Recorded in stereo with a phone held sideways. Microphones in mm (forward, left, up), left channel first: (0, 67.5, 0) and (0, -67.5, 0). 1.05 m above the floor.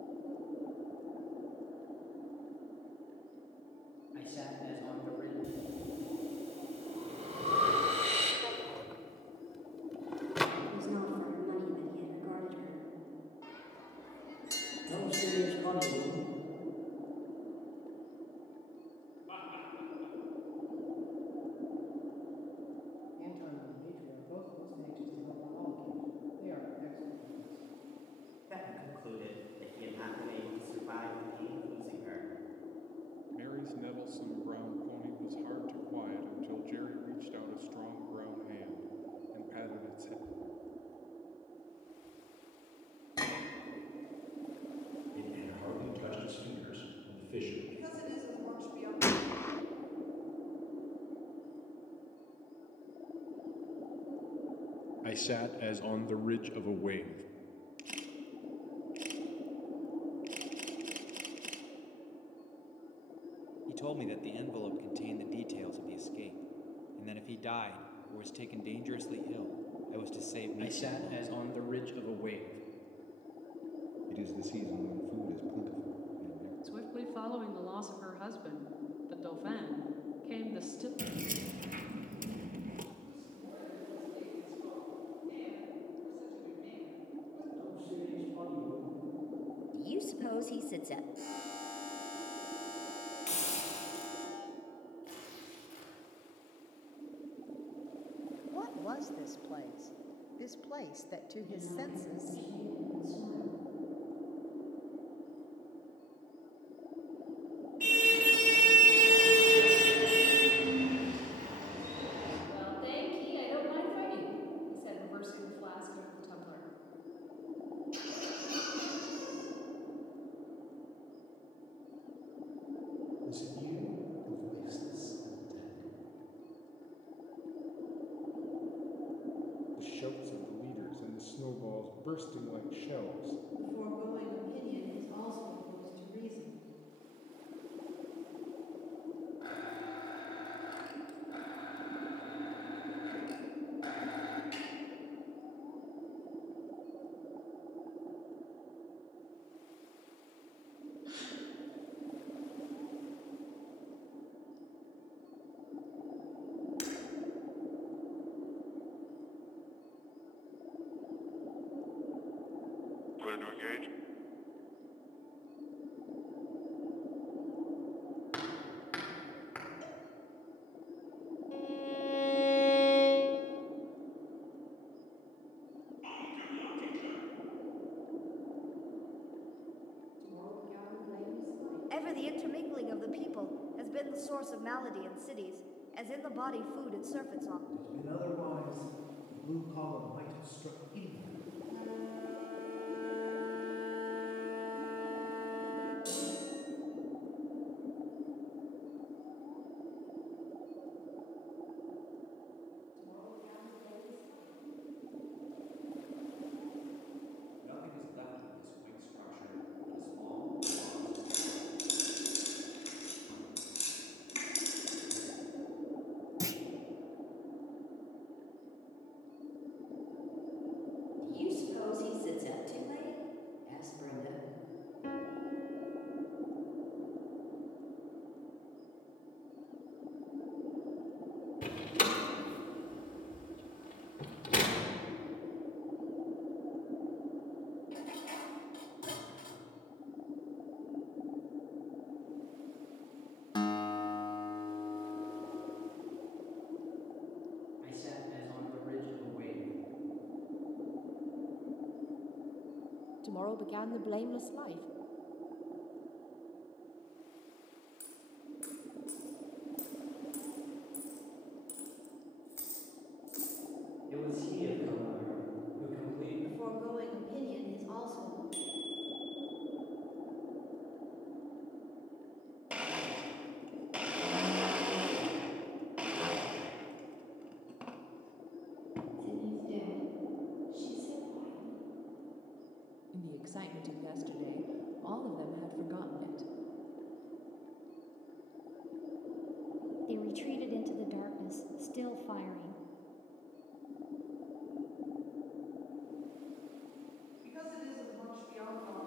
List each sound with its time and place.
4.1 s a man speaking: 10° left (ahead or behind), 6 m; by 5.3 s 25° left (ahead or behind), 4.5 m
5.4 s breathing: 50° right (ahead or behind), 2.5 m
8.4 s a drawer: centre (ahead or behind), 1.0 m
10.6 s a woman speaking: 55° right (ahead or behind), 3 m
13.4 s a bell: 20° left (ahead or behind), 1.8 m
14.9 s a man speaking: 50° left (ahead or behind), 3 m
19.3 s laughter: 50° left (ahead or behind), 5 m
23.2 s a man speaking: 85° left, 1.6 m
28.5 s a man speaking: 20° right (ahead or behind), 4.5 m
33.4 s a man speaking: 75° right (ahead or behind), 1.1 m
40.2 s knocking: 30° left (ahead or behind), 1.9 m
45.1 s a man speaking: 80° right, 4.5 m
47.7 s a woman speaking: 85° right, 3.5 m
49.0 s a gunshot: 20° left (ahead or behind), 0.5 m
55.0 s a man speaking: 70° left (ahead or behind), 0.6 m
57.8 s a camera shutter: 70° right (ahead or behind), 0.7 m
63.7 s a man speaking: 55° left (ahead or behind), 0.6 m
70.6 s a man speaking: 65° left (ahead or behind), 1.3 m
74.1 s a man speaking: 55° right (ahead or behind), 0.8 m
76.6 s a woman speaking: 5° right (ahead or behind), 1.7 m
81.0 s keys jangling: 70° right (ahead or behind), 0.7 m
83.0 s a woman speaking: 50° right (ahead or behind), 8 m
87.5 s a man speaking: 50° right (ahead or behind), 3 m
89.7 s a woman speaking: 70° left (ahead or behind), 0.7 m
91.2 s a buzzer: 80° right, 5.5 m
93.3 s a hiss: 50° left (ahead or behind), 1.4 m
95.0 s tearing paper: 75° left (ahead or behind), 2.5 m
98.5 s a woman speaking: 25° left (ahead or behind), 0.7 m
101.4 s a woman speaking: 70° left (ahead or behind), 4.5 m
107.8 s a car horn: 80° right, 4.5 m
112.5 s a woman speaking: 35° left (ahead or behind), 4.5 m
117.9 s a squeak: 80° right, 5.5 m
123.2 s a man speaking: 45° right (ahead or behind), 4 m
129.8 s a man speaking: 45° left (ahead or behind), 1.0 m
133.6 s a woman speaking: 70° left (ahead or behind), 4.5 m
139.4 s a blender: 35° left (ahead or behind), 2 m
144.5 s a snare drum: 45° left (ahead or behind), 6 m
151.1 s a gasp: 30° right (ahead or behind), 5.5 m
156.8 s breaking glass: 50° left (ahead or behind), 2.5 m
163.2 s a man speaking: 5° left (ahead or behind), 0.7 m
168.3 s hammering: 10° left (ahead or behind), 3 m
169.8 s a cowbell: 55° left (ahead or behind), 2 m
171.5 s a violin: 60° left (ahead or behind), 0.7 m
176.0 s whispering: 70° left (ahead or behind), 5 m
180.2 s a woman speaking: 85° right, 2.5 m
181.9 s a woman speaking: 5° right (ahead or behind), 1.2 m
187.7 s a man speaking: 75° left (ahead or behind), 1.9 m
191.7 s a flute: 75° right (ahead or behind), 2.5 m
196.1 s a chime: 35° left (ahead or behind), 3 m
203.0 s a woman speaking: 65° left (ahead or behind), 7 m
207.6 s a man speaking: 85° right, 6 m
210.6 s tapping: 50° left (ahead or behind), 3.5 m
216.4 s a clunk: 25° right (ahead or behind), 0.6 m
221.2 s a woman speaking: 75° left (ahead or behind), 3 m
225.0 s a piano: 65° left (ahead or behind), 1.6 m
231.6 s a door slam: 70° left (ahead or behind), 1.7 m
237.9 s dishes clattering: 75° left (ahead or behind), 1.0 m
243.6 s a guitar: 30° left (ahead or behind), 0.7 m
247.8 s a man speaking: 15° right (ahead or behind), 8 m
253.2 s a woman speaking: 40° left (ahead or behind), 0.6 m
258.0 s a dropped coin: 20° left (ahead or behind), 3 m
264.1 s a man speaking: 15° right (ahead or behind), 4 m
266.4 s a woman speaking: 5° left (ahead or behind), 3.5 m
268.5 s a bicycle bell: centre (ahead or behind), 5.5 m
272.7 s a blender: 10° right (ahead or behind), 1.0 m
279.2 s a woman speaking: 85° right, 6 m
283.1 s a woman speaking: 30° right (ahead or behind), 1.1 m
290.1 s a woman speaking: 50° left (ahead or behind), 1.1 m
297.4 s a woman speaking: 10° right (ahead or behind), 6 m